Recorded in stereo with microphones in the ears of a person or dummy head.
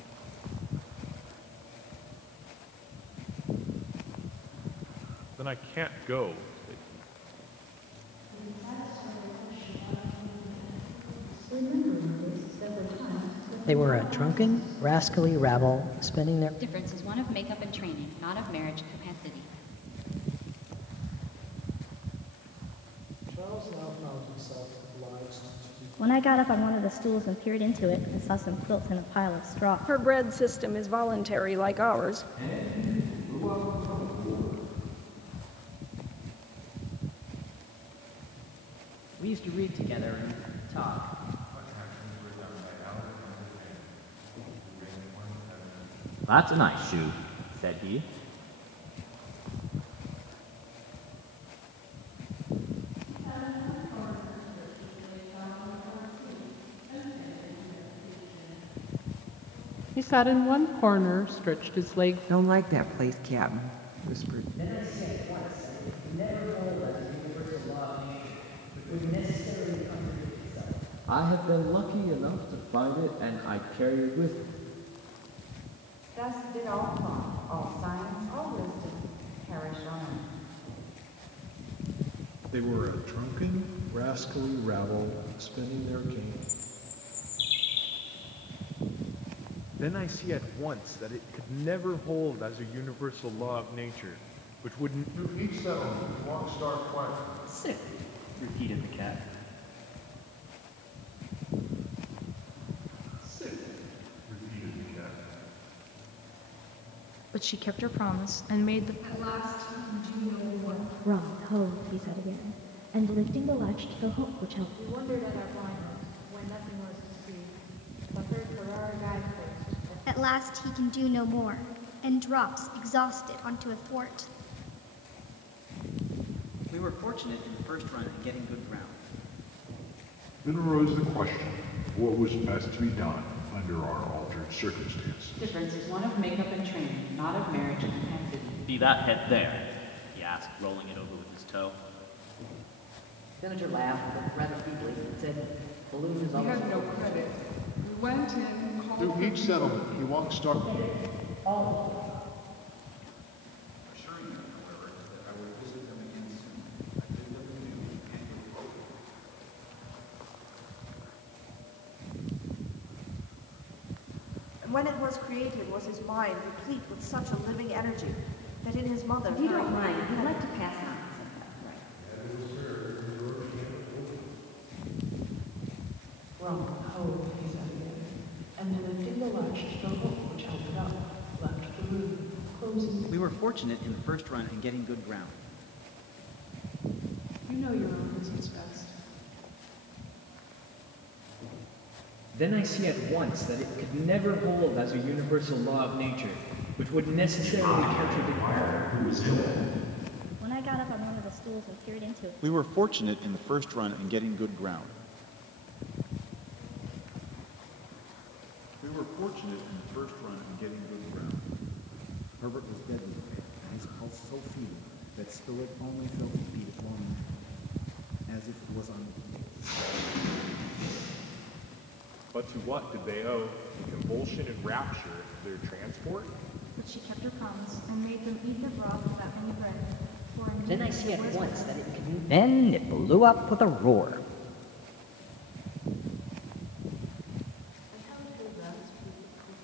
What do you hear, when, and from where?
5.4 s a man speaking: 10° right (ahead or behind), 0.6 m
8.3 s a woman speaking: 65° left (ahead or behind), 7.5 m
11.5 s a woman speaking: 40° right (ahead or behind), 4 m
13.7 s a man speaking: 10° left (ahead or behind), 0.7 m
16.6 s a woman speaking: 40° left (ahead or behind), 1.6 m
23.3 s a man speaking: 15° right (ahead or behind), 4 m
26.0 s a woman speaking: 35° left (ahead or behind), 0.6 m
29.9 s a woman speaking: centre (ahead or behind), 0.5 m
32.4 s a man speaking: 10° left (ahead or behind), 10 m
39.2 s a man speaking: 60° left (ahead or behind), 1.4 m
41.5 s a man speaking: 20° right (ahead or behind), 7 m
46.3 s a man speaking: 65° right (ahead or behind), 0.7 m
53.1 s a woman speaking: 45° left (ahead or behind), 9.5 m
60.0 s a woman speaking: 10° left (ahead or behind), 0.8 m
62.3 s a woman speaking: 65° right (ahead or behind), 0.6 m
64.5 s a man speaking: 40° left (ahead or behind), 5 m
71.1 s a man speaking: 55° right (ahead or behind), 1.0 m
76.2 s a woman speaking: 5° right (ahead or behind), 5 m
82.5 s a man speaking: 55° right (ahead or behind), 1.5 m
86.4 s a bird: 55° left (ahead or behind), 1.6 m
89.8 s a man speaking: 10° left (ahead or behind), 0.7 m
95.2 s a man speaking: 15° left (ahead or behind), 5.5 m
97.5 s a man speaking: 30° left (ahead or behind), 2.5 m
103.2 s a man speaking: 5° right (ahead or behind), 4.5 m
107.3 s a woman speaking: 45° left (ahead or behind), 0.9 m
109.0 s a woman speaking: 80° left, 9.5 m
111.0 s a woman speaking: 45° right (ahead or behind), 1.2 m
114.8 s a woman speaking: 15° right (ahead or behind), 4.5 m
120.1 s a woman speaking: 60° left (ahead or behind), 1.1 m
126.7 s a man speaking: 70° left (ahead or behind), 2.5 m
130.4 s a man speaking: 15° left (ahead or behind), 2.5 m
135.4 s a woman speaking: centre (ahead or behind), 3.5 m
138.7 s a man speaking: 80° left, 1.8 m
143.4 s a man speaking: 35° right (ahead or behind), 3.5 m
146.3 s a woman speaking: 65° left (ahead or behind), 2.5 m
149.0 s a man speaking: 35° left (ahead or behind), 2 m
150.7 s a woman speaking: 20° right (ahead or behind), 5.5 m
153.9 s a man speaking: 80° left, 6.5 m
158.5 s a whoosh: 15° right (ahead or behind), 4 m
164.6 s a woman speaking: 65° left (ahead or behind), 1.8 m
169.3 s a woman speaking: 45° left (ahead or behind), 2.0 m
171.9 s a man speaking: 65° left (ahead or behind), 5 m
176.4 s a woman speaking: 20° right (ahead or behind), 5.5 m
183.1 s a man speaking: 60° left (ahead or behind), 0.8 m
187.5 s a woman speaking: 45° left (ahead or behind), 3.5 m
192.3 s a man speaking: 45° right (ahead or behind), 1.5 m
197.4 s a man speaking: 75° left (ahead or behind), 7 m
200.4 s a woman speaking: 35° right (ahead or behind), 0.9 m
202.4 s a man speaking: 25° right (ahead or behind), 0.5 m
208.8 s a man speaking: 70° left (ahead or behind), 1.6 m
212.4 s a man speaking: 55° left (ahead or behind), 1.2 m
219.3 s tape being pulled: 45° left (ahead or behind), 8 m
222.3 s a man speaking: 20° right (ahead or behind), 1.5 m
226.8 s a woman speaking: 85° right, 1.7 m
230.6 s a man speaking: 30° right (ahead or behind), 2.5 m
232.3 s a man speaking: 30° left (ahead or behind), 0.7 m
237.9 s a woman speaking: 60° left (ahead or behind), 3.5 m